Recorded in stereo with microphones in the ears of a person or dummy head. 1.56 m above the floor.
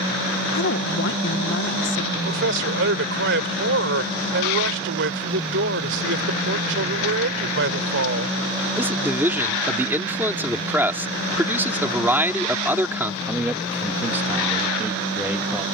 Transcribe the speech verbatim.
I don't want your money, sir. The professor uttered a cry of horror and rushed away through the door to see if the poor children were injured by the fall. This division of the influence of the press produces a variety of other consequences. Coming up from Princeton, there's a big gray clock.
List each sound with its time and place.
0.5 s a woman speaking: 60° left (ahead or behind)
2.2 s a man speaking: 70° right (ahead or behind)
8.7 s a man speaking: 10° right (ahead or behind)
13.3 s a man speaking: 10° right (ahead or behind)